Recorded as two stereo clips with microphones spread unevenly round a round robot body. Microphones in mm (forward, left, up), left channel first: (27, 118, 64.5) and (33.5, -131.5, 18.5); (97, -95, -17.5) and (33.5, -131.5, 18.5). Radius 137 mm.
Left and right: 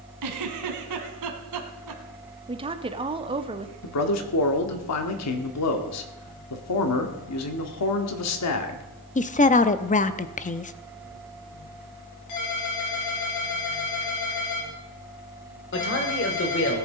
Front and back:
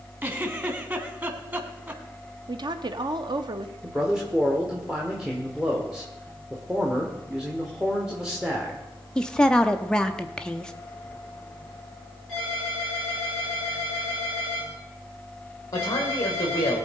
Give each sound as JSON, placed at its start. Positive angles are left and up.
{"t": 0.2, "sound": "a giggle", "azimuth_deg": -90, "distance_m": 2.5}
{"t": 2.5, "sound": "a woman speaking", "azimuth_deg": -125, "distance_m": 1.2}
{"t": 3.8, "sound": "a man speaking", "azimuth_deg": 110, "distance_m": 1.8}
{"t": 9.2, "sound": "a woman speaking", "azimuth_deg": 35, "distance_m": 0.8}
{"t": 12.3, "sound": "a ringtone", "azimuth_deg": 120, "distance_m": 6.0}
{"t": 15.7, "sound": "a man speaking", "azimuth_deg": 45, "distance_m": 3.0}